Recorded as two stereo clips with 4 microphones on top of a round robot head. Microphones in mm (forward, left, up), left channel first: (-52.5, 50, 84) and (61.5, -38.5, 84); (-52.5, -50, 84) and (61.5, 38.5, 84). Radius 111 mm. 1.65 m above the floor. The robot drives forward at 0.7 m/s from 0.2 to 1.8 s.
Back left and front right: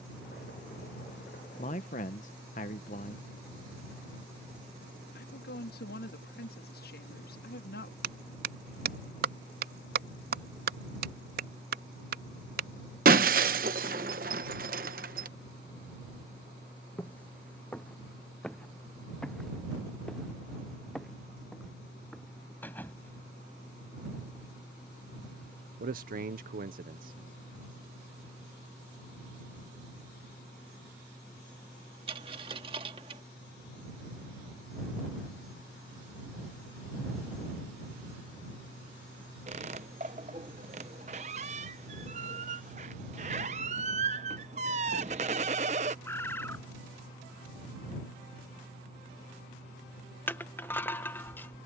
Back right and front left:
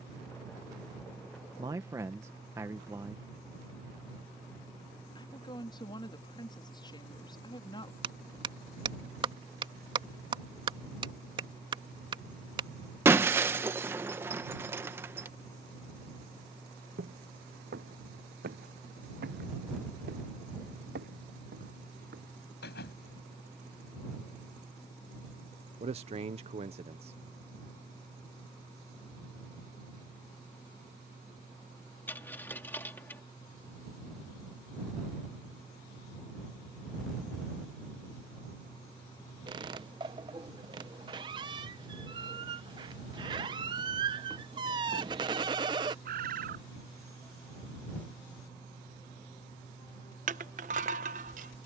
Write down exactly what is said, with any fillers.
My friends, I replied. I will go into one of the princess's chambers. I hope not. What a strange coincidence.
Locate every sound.
1.6 s a man speaking: 100° left; by 3.2 s 110° left
5.2 s a woman speaking: 155° left
8.0 s a clap: 20° right
13.1 s breaking glass: 30° right
17.0 s footsteps: 65° left; by 22.3 s 55° left
22.6 s a thud: 140° right
25.8 s a man speaking: 10° right
32.1 s a dropped coin: 75° right
39.5 s a squeak: 10° right
46.0 s a bird: 65° left
50.3 s crushing: 70° left